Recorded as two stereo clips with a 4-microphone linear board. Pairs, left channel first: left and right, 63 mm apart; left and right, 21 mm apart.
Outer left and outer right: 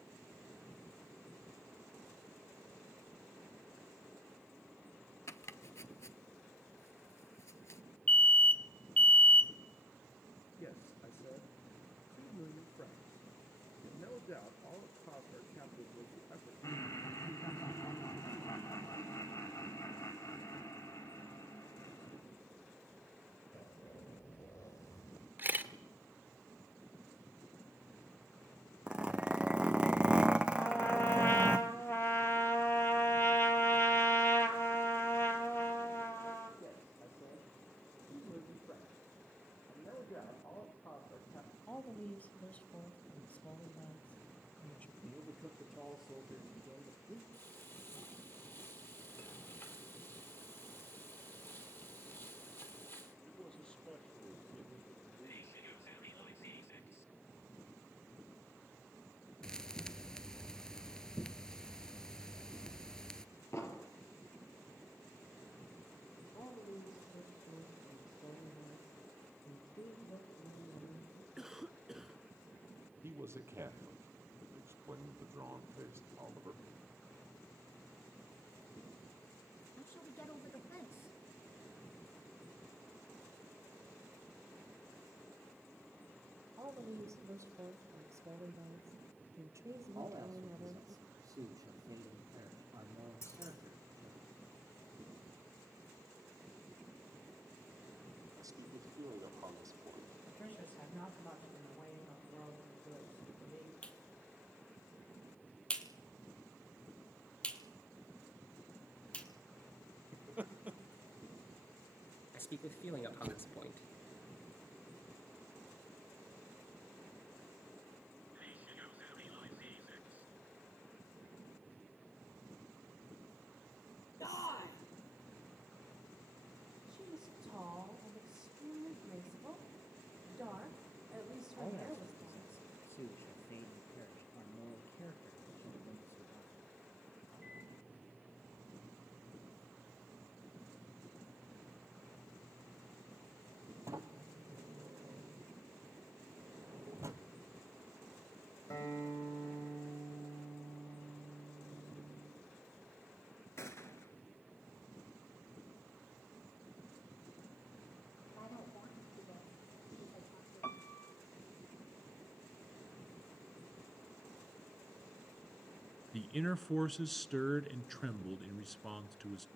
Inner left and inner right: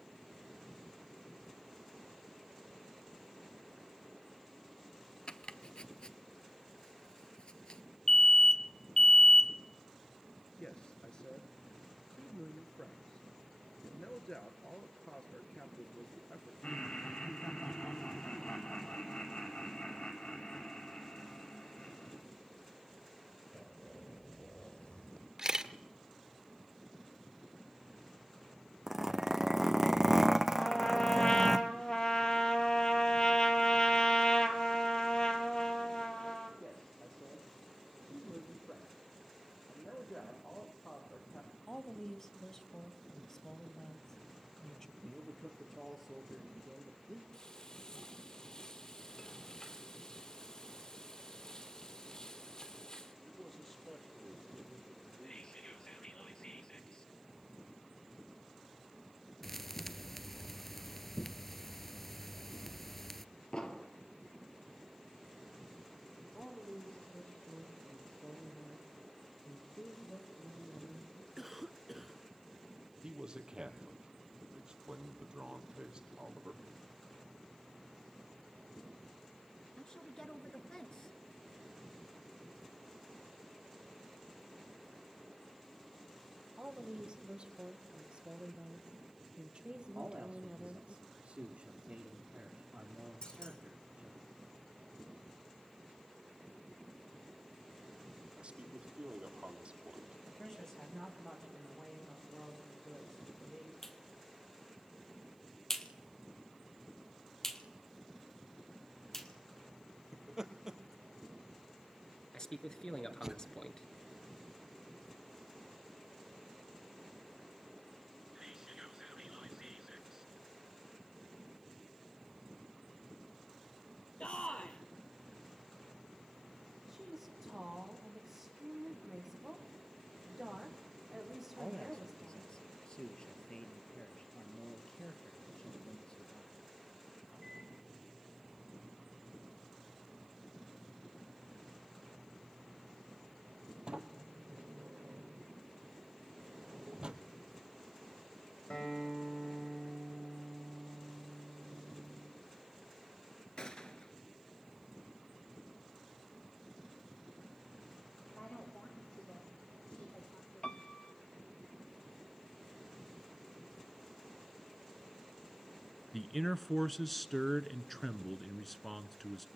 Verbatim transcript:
Yes, I said, two million francs. No doubt all it cost our captain was the effort. All the leaves burst forth in swollen mouths. He overtook the tall soldier and began to preach. It was especially all the leaves burst forth in swollen mouths, and soon looked one another. He was a Catholic, explained the drawn-faced Oliver. How shall we get over the fence? All the leaves burst forth and swollen mouths, and trees looked one another. Sue shall gain in her our moral character. I see good feeling upon this point. Patricius had not much in the way of love and good to believe. I speak with feeling upon this point. Die! She was tall and extremely graceful. Dark, at least her hair was dark. Sue shall fade and perish, our moral character shall live and survive. The inner forces stirred and trembled in response to his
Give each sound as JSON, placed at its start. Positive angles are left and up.
{"t": 5.3, "sound": "chopping", "side_deg": 50, "distance_m": 0.7}
{"t": 8.1, "sound": "an alarm", "side_deg": 25, "distance_m": 0.9}
{"t": 10.6, "sound": "a man speaking", "side_deg": 40, "distance_m": 2.0}
{"t": 16.6, "sound": "laughter", "side_deg": 60, "distance_m": 7.0}
{"t": 23.5, "sound": "a zipper", "side_deg": 60, "distance_m": 6.0}
{"t": 25.4, "sound": "a camera shutter", "side_deg": -35, "distance_m": 1.9}
{"t": 28.9, "sound": "a zipper", "side_deg": -15, "distance_m": 1.4}
{"t": 30.6, "sound": "a trumpet", "side_deg": 40, "distance_m": 3.0}
{"t": 36.6, "sound": "a man speaking", "side_deg": 40, "distance_m": 5.0}
{"t": 41.7, "sound": "a woman speaking", "side_deg": 25, "distance_m": 2.5}
{"t": 45.0, "sound": "a man speaking", "side_deg": 0, "distance_m": 3.0}
{"t": 47.3, "sound": "frying", "side_deg": 40, "distance_m": 3.0}
{"t": 53.2, "sound": "a man speaking", "side_deg": 15, "distance_m": 4.0}
{"t": 55.2, "sound": "whispering", "side_deg": 45, "distance_m": 2.0}
{"t": 59.4, "sound": "a thud", "side_deg": 10, "distance_m": 1.1}
{"t": 63.5, "sound": "an explosion", "side_deg": 50, "distance_m": 3.0}
{"t": 66.3, "sound": "a woman speaking", "side_deg": 70, "distance_m": 5.5}
{"t": 71.4, "sound": "a cough", "side_deg": -5, "distance_m": 1.2}
{"t": 73.0, "sound": "a man speaking", "side_deg": -40, "distance_m": 4.0}
{"t": 79.8, "sound": "a woman speaking", "side_deg": 40, "distance_m": 2.0}
{"t": 86.6, "sound": "a woman speaking", "side_deg": -50, "distance_m": 3.5}
{"t": 90.0, "sound": "a man speaking", "side_deg": -70, "distance_m": 4.5}
{"t": 93.2, "sound": "a clunk", "side_deg": 50, "distance_m": 3.5}
{"t": 98.4, "sound": "a man speaking", "side_deg": -65, "distance_m": 5.0}
{"t": 100.3, "sound": "a man speaking", "side_deg": 25, "distance_m": 8.0}
{"t": 103.8, "sound": "a clap", "side_deg": 20, "distance_m": 2.5}
{"t": 110.1, "sound": "laughter", "side_deg": -25, "distance_m": 2.5}
{"t": 112.3, "sound": "a man speaking", "side_deg": 35, "distance_m": 1.9}
{"t": 118.3, "sound": "whispering", "side_deg": -25, "distance_m": 1.2}
{"t": 124.2, "sound": "a shout", "side_deg": 65, "distance_m": 3.0}
{"t": 126.9, "sound": "a woman speaking", "side_deg": -10, "distance_m": 7.0}
{"t": 131.6, "sound": "a man speaking", "side_deg": 45, "distance_m": 1.9}
{"t": 137.3, "sound": "a microwave", "side_deg": 0, "distance_m": 8.5}
{"t": 143.9, "sound": "a sliding door", "side_deg": -50, "distance_m": 2.5}
{"t": 148.7, "sound": "a guitar", "side_deg": 60, "distance_m": 7.0}
{"t": 153.6, "sound": "a gunshot", "side_deg": 45, "distance_m": 1.3}
{"t": 158.3, "sound": "a woman speaking", "side_deg": 70, "distance_m": 6.5}
{"t": 160.6, "sound": "a piano", "side_deg": 50, "distance_m": 0.8}
{"t": 166.1, "sound": "a man speaking", "side_deg": 5, "distance_m": 1.1}